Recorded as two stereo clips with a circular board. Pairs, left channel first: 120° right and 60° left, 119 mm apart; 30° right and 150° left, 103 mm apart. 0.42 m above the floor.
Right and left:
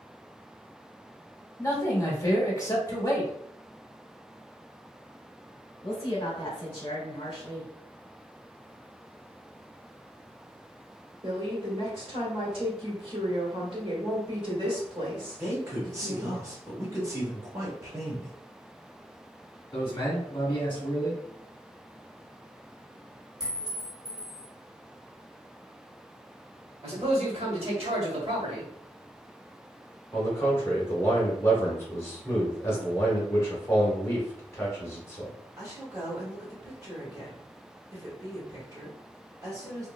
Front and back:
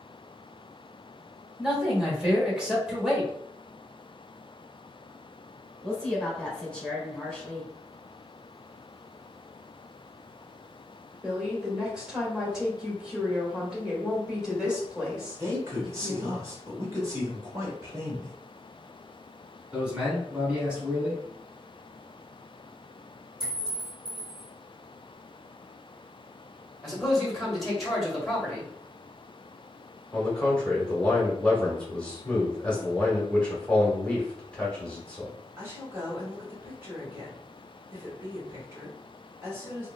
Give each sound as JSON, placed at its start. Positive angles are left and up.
{"t": 1.6, "sound": "a man speaking", "azimuth_deg": -135, "distance_m": 1.0}
{"t": 5.8, "sound": "a woman speaking", "azimuth_deg": -110, "distance_m": 1.0}
{"t": 11.2, "sound": "a woman speaking", "azimuth_deg": 70, "distance_m": 1.2}
{"t": 15.4, "sound": "a man speaking", "azimuth_deg": 110, "distance_m": 1.2}
{"t": 19.7, "sound": "a man speaking", "azimuth_deg": -140, "distance_m": 1.1}
{"t": 23.4, "sound": "a clink", "azimuth_deg": 110, "distance_m": 1.3}
{"t": 26.8, "sound": "a man speaking", "azimuth_deg": 60, "distance_m": 1.3}
{"t": 30.1, "sound": "a man speaking", "azimuth_deg": -95, "distance_m": 1.1}
{"t": 35.6, "sound": "a woman speaking", "azimuth_deg": 100, "distance_m": 1.6}